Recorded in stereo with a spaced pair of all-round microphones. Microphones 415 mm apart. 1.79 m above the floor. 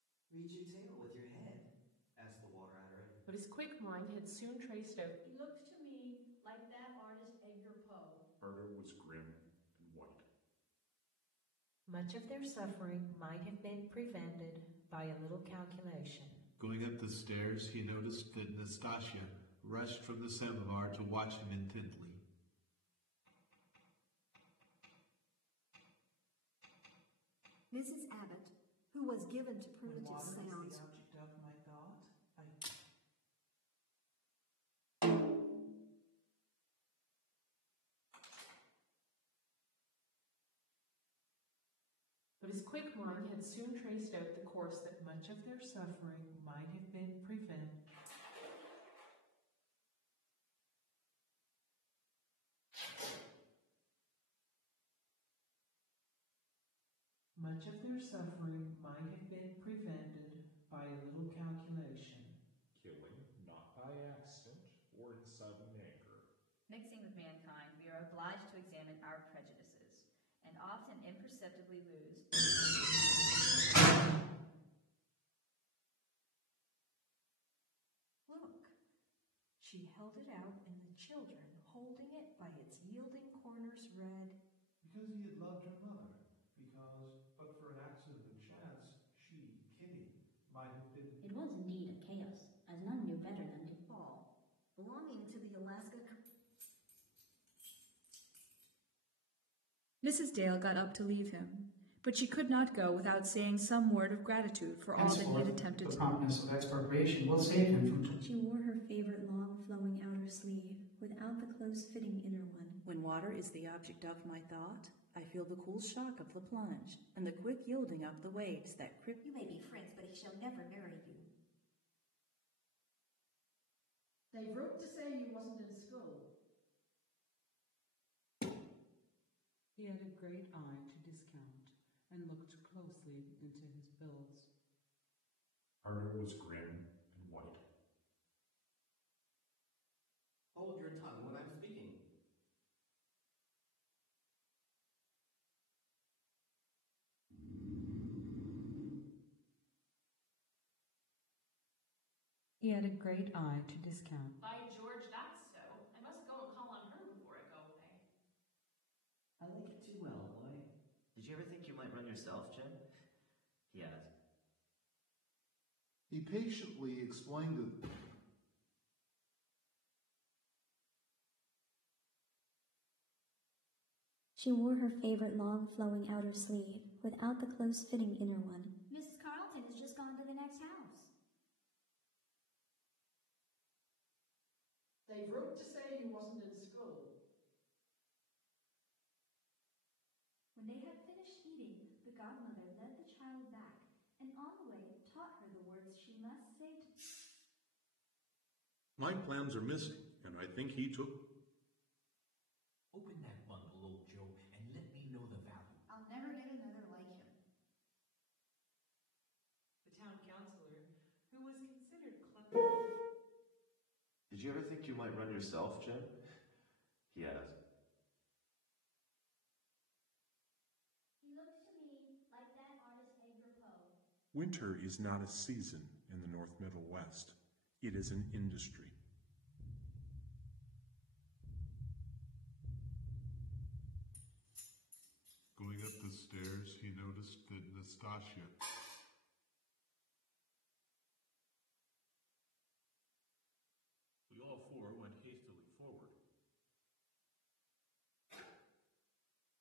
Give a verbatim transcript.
Reach your tail with your head, asked the water otter. But his quick mind had soon traced out. He looks to me like that artist Edgar Poe. Arthur was grim and white. Much of their suffering might have been prevented by a little calculation. Going up the stairs, he noticed that Nastasia rushed from the samovar to watch him intently. Missus Abbott, who was given to primitive sounds, the object of my thought, I... But his quick mind had soon traced out the course that much of their suffering might have been prevented. Much of their suffering might have been prevented by a little calculation. Killing not by accident or in sudden anger. Mixing with mankind, we are obliged to examine our prejudices, and often imperceptibly lose. Look, she held it out, and the children, holding it by its yielding corners, read, because he had loved her mother, because, but for an accident of chance, she, Kitty, might have been... It was indeed a chaos, as none knew better than to fall. Belonging to the Alaska... Missus Dale got up to leave him, but she could not go without saying some word of gratitude for all that he had attempted to do. The promptness of expropriation will save him from... She wore her favorite long flowing outer sleeve, without the close-fitting inner one. When water is the object of my thought, I feel the cool shock of the plunge, and the quick yielding of the waves that creep... You may be friends, but he shall never marry you. They wrote to say you wasn't in school. He had a great eye to discount, and looked closely into his bills. Arthur was grim and white. Hold your tongue when I'm speaking. He had a great eye to discount. By George, that's so. I must go and call on her before I go away. I like it too well, boy. Did you ever think you might run yourself, Jen? He asked. He patiently explained it. She wore her favorite long flowing outer sleeve, without the close-fitting inner one. Missus Carlton has just gone to the next house. They wrote to say you wasn't in school. When they had finished eating, the godmother led the child back, and on the way taught her the words she must say to... My plans are missing, and I think he took... Open that bundle, old Joe, and let me know the value. I'll never get another like him. The town councillor, who was considered clever... Did you ever think you might run yourself, Jen? He asked. He looks to me like that artist Edgar Poe. Winter is not a season in the North Middle West. It is an industry. Going up the stairs, he noticed that Nastasia... We all four went hastily forward.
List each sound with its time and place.
0.3 s a man speaking: 75° right (ahead or behind), 5.5 m
3.3 s a woman speaking: 85° right, 1.4 m
5.2 s a woman speaking: 55° right (ahead or behind), 6 m
8.4 s a man speaking: 40° right (ahead or behind), 2 m
11.9 s a woman speaking: 5° right (ahead or behind), 1.9 m
16.6 s a man speaking: 50° right (ahead or behind), 1.1 m
23.3 s tapping: 70° right (ahead or behind), 4.5 m
27.7 s a woman speaking: 40° right (ahead or behind), 1.0 m
29.9 s a woman speaking: 70° right (ahead or behind), 1.6 m
32.6 s a camera shutter: 10° left (ahead or behind), 1.5 m
35.0 s a snare drum: 55° right (ahead or behind), 1.1 m
38.1 s a pop: 65° right (ahead or behind), 7 m
42.4 s a woman speaking: 80° right, 2.5 m
45.0 s a woman speaking: 75° right (ahead or behind), 1.5 m
47.9 s a splash: 60° right (ahead or behind), 6.5 m
52.7 s tape being pulled: 85° right, 7 m
57.4 s a woman speaking: 75° right (ahead or behind), 2.5 m
62.8 s a man speaking: 25° right (ahead or behind), 1.2 m
66.7 s a woman speaking: 70° right (ahead or behind), 2 m
72.3 s a door slam: 40° right (ahead or behind), 1.7 m
78.3 s a woman speaking: 60° right (ahead or behind), 1.7 m
84.8 s a man speaking: 55° right (ahead or behind), 7 m
91.2 s a woman speaking: 85° right, 3 m
93.9 s a woman speaking: 30° right (ahead or behind), 1.4 m
96.2 s keys jangling: 50° right (ahead or behind), 6 m
100.0 s a woman speaking: 30° right (ahead or behind), 0.6 m
105.0 s a man speaking: 80° right, 6.5 m
108.2 s a woman speaking: 25° right (ahead or behind), 1.8 m
112.9 s a woman speaking: 20° right (ahead or behind), 0.7 m
119.2 s a woman speaking: 40° left (ahead or behind), 1.5 m
124.3 s a woman speaking: 35° right (ahead or behind), 3.5 m
128.4 s a thud: 20° left (ahead or behind), 1.2 m
129.8 s a woman speaking: 25° left (ahead or behind), 1.1 m
135.8 s a man speaking: 50° right (ahead or behind), 3.5 m
140.6 s a man speaking: 60° right (ahead or behind), 5.5 m
147.3 s snoring: 75° right (ahead or behind), 3 m
152.6 s a woman speaking: 70° left (ahead or behind), 0.6 m
154.4 s a woman speaking: 55° right (ahead or behind), 6 m
159.4 s a man speaking: 65° right (ahead or behind), 2.5 m
161.2 s a man speaking: 40° right (ahead or behind), 1.9 m
166.1 s a man speaking: 30° right (ahead or behind), 1.7 m
167.8 s a thud: 20° right (ahead or behind), 1.5 m
174.4 s a woman speaking: 10° right (ahead or behind), 0.8 m
178.9 s a woman speaking: 35° left (ahead or behind), 1.5 m
185.1 s a woman speaking: 70° right (ahead or behind), 5.5 m
190.6 s a woman speaking: 50° right (ahead or behind), 3 m
197.0 s a hiss: 20° right (ahead or behind), 2.0 m
199.0 s a man speaking: 30° right (ahead or behind), 0.9 m
202.9 s a man speaking: 70° right (ahead or behind), 2.5 m
205.9 s a woman speaking: 70° right (ahead or behind), 3 m
209.8 s a woman speaking: 70° right (ahead or behind), 4 m
212.5 s a piano: 15° right (ahead or behind), 2.5 m
214.3 s a man speaking: 45° right (ahead or behind), 2.5 m
221.2 s a woman speaking: 45° right (ahead or behind), 4.5 m
224.3 s a man speaking: 30° right (ahead or behind), 0.5 m
227.9 s an explosion: 35° right (ahead or behind), 2.5 m
234.1 s keys jangling: 70° right (ahead or behind), 4.5 m
235.6 s a man speaking: 55° left (ahead or behind), 0.9 m
238.6 s dishes clattering: 80° right, 6.5 m
244.3 s a man speaking: 35° right (ahead or behind), 1.5 m
248.3 s a drawer: 70° right (ahead or behind), 4.5 m